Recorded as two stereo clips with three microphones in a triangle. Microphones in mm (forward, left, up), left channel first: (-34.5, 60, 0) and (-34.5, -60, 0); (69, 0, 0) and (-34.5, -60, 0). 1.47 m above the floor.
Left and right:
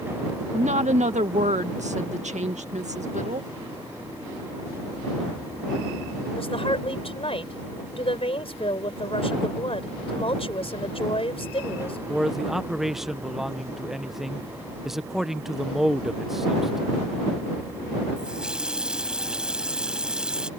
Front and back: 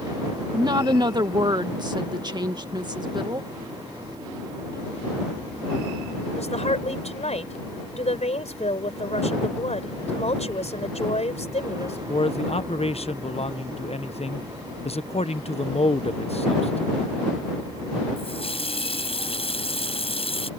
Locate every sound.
0.5 s a woman speaking: 95° right
6.4 s a woman speaking: 55° left
12.1 s a man speaking: 5° right
18.2 s a running tap: 5° right